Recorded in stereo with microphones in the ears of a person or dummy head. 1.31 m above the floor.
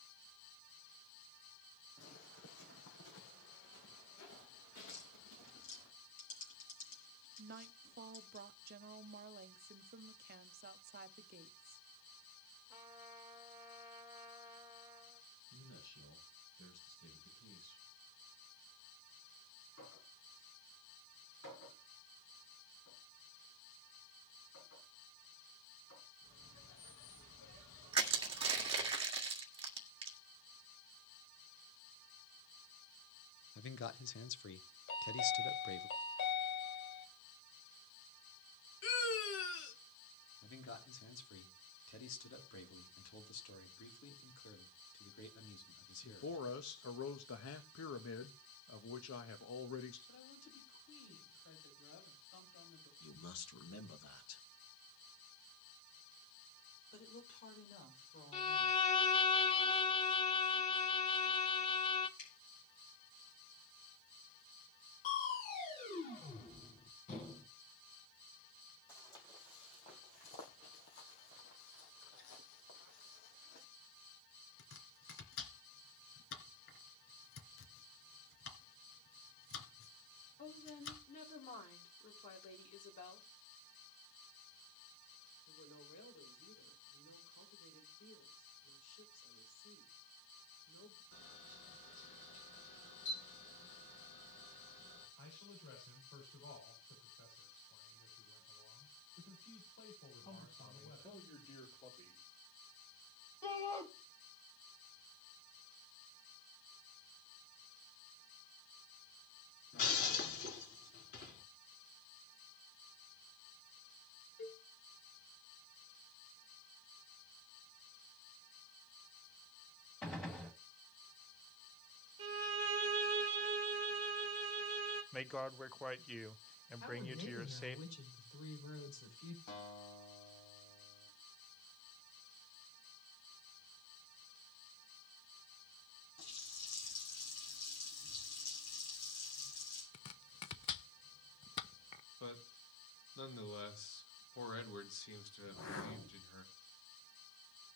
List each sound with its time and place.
2.0 s footsteps: 70° left (ahead or behind), 3.5 m; by 5.9 s 75° left (ahead or behind), 8.5 m
4.9 s tapping: 55° left (ahead or behind), 6.5 m
7.4 s a woman speaking: 50° right (ahead or behind), 0.8 m
12.7 s a trumpet: 15° right (ahead or behind), 1.4 m
15.5 s a man speaking: 75° left (ahead or behind), 8 m
19.8 s a clink: 70° left (ahead or behind), 8 m
26.2 s laughter: 65° left (ahead or behind), 9 m
27.9 s crushing: 25° right (ahead or behind), 1.8 m
33.5 s a man speaking: 70° left (ahead or behind), 0.8 m
34.9 s a chime: 65° left (ahead or behind), 2 m
38.8 s a scream: 65° left (ahead or behind), 1.6 m
40.4 s a man speaking: 80° left, 3.5 m
46.0 s a man speaking: 80° left, 1.2 m
50.1 s a woman speaking: 80° left, 8.5 m
53.0 s a man speaking: 80° left, 1.9 m
56.9 s a woman speaking: 50° left (ahead or behind), 4.5 m
58.3 s a violin: 30° left (ahead or behind), 1.1 m
62.2 s dripping: 70° left (ahead or behind), 6.5 m
65.0 s crushing: 45° left (ahead or behind), 2.5 m
68.9 s footsteps: 15° left (ahead or behind), 2.5 m; by 73.7 s 60° left (ahead or behind), 4 m
74.6 s chopping: 65° left (ahead or behind), 2.5 m
80.4 s a woman speaking: 40° left (ahead or behind), 4 m
85.5 s a woman speaking: 80° left, 6.5 m
91.1 s a camera shutter: 45° left (ahead or behind), 4.5 m
95.2 s a man speaking: 70° left (ahead or behind), 5.5 m
100.2 s a man speaking: 30° left (ahead or behind), 3.5 m
103.4 s a shout: 15° left (ahead or behind), 2 m
109.7 s breaking glass: 55° left (ahead or behind), 3.5 m
114.4 s a cowbell: 70° left (ahead or behind), 3 m
120.0 s a gunshot: centre (ahead or behind), 1.3 m
122.2 s a violin: 35° right (ahead or behind), 1.7 m
125.1 s a man speaking: centre (ahead or behind), 0.5 m
126.8 s a woman speaking: 70° left (ahead or behind), 4.5 m
129.5 s a guitar: 60° left (ahead or behind), 5.5 m
136.2 s a running tap: 65° left (ahead or behind), 5.5 m
139.9 s chopping: 30° left (ahead or behind), 0.5 m
142.2 s a man speaking: 75° left (ahead or behind), 2 m
145.4 s a whoosh: 75° left (ahead or behind), 1.6 m